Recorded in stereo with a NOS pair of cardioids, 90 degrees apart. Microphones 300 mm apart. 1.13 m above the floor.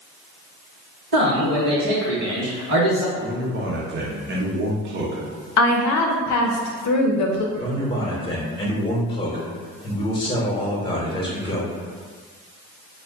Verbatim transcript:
Some, when they take revenge, are designed. Run your bonnet then, and a warm cloak. I have passed through the pl- Run your bonnet then, and a warm cloak, and we will settle all about it as we go.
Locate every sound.
1.1 s a man speaking: 40° right, 1.3 m
3.1 s a man speaking: 35° right, 0.9 m
5.6 s a woman speaking: 65° left, 0.6 m
7.5 s a man speaking: 15° left, 1.1 m